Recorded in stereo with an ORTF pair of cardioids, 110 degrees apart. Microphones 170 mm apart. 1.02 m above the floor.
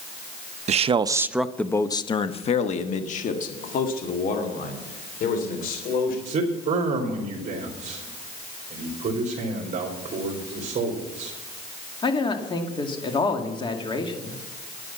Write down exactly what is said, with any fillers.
The shell struck the boat's stern fairly amidships and close to the waterline. There was an explosion. Sit firm when you dance. And he put his hand out towards the soles. I do not think this at all an exaggeration.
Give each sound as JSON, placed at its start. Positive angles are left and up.
{"t": 0.7, "sound": "a man speaking", "azimuth_deg": -45, "distance_m": 0.7}
{"t": 6.2, "sound": "a man speaking", "azimuth_deg": -40, "distance_m": 3.0}
{"t": 12.0, "sound": "a man speaking", "azimuth_deg": 30, "distance_m": 2.5}